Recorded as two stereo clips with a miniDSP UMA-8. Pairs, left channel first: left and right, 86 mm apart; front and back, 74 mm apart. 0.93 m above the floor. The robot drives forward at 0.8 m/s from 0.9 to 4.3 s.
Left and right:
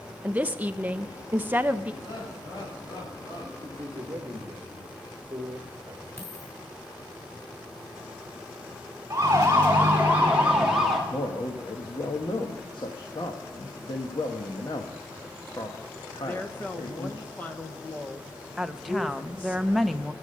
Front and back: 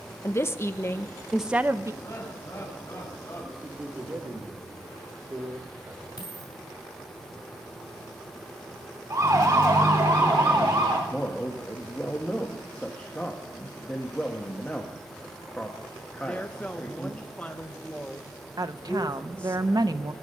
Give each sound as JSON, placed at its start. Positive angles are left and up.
{"t": 0.2, "sound": "a woman speaking", "azimuth_deg": -30, "distance_m": 0.6}
{"t": 2.0, "sound": "laughter", "azimuth_deg": 55, "distance_m": 6.5}
{"t": 3.6, "sound": "a man speaking", "azimuth_deg": -120, "distance_m": 1.3}
{"t": 6.2, "sound": "a dropped coin", "azimuth_deg": 20, "distance_m": 4.5}
{"t": 9.1, "sound": "a siren", "azimuth_deg": -150, "distance_m": 3.0}
{"t": 11.1, "sound": "a man speaking", "azimuth_deg": 75, "distance_m": 1.3}
{"t": 16.2, "sound": "a woman speaking", "azimuth_deg": 55, "distance_m": 0.9}
{"t": 18.6, "sound": "a woman speaking", "azimuth_deg": 180, "distance_m": 0.7}